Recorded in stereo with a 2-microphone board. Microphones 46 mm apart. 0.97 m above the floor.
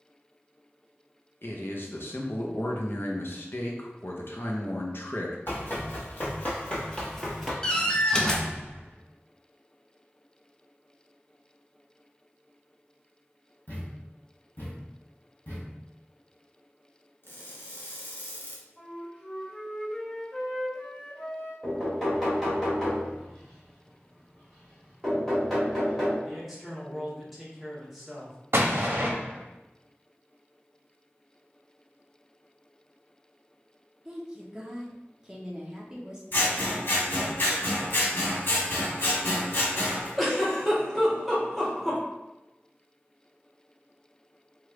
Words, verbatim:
It is the simple, ordinary mistake or the time-worn trick. The external world could take care of itself. Thank you, God. Came in a happy whisper.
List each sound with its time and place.
1.4 s a man speaking: 55° left (ahead or behind), 0.6 m
5.5 s running footsteps: 45° left (ahead or behind), 1.8 m; by 7.5 s 5° right (ahead or behind), 0.9 m
7.6 s a door slam: 20° left (ahead or behind), 0.5 m
13.7 s a thud: 50° left (ahead or behind), 1.6 m
17.2 s crushing: 55° left (ahead or behind), 0.9 m
18.8 s a flute: 30° left (ahead or behind), 1.3 m
21.6 s knocking: 5° left (ahead or behind), 1.5 m
26.2 s a man speaking: centre (ahead or behind), 1.1 m
28.5 s an explosion: 65° right (ahead or behind), 0.7 m
34.0 s a woman speaking: 15° right (ahead or behind), 0.7 m
36.3 s scissors: 55° left (ahead or behind), 1.7 m
40.2 s a giggle: 5° left (ahead or behind), 1.0 m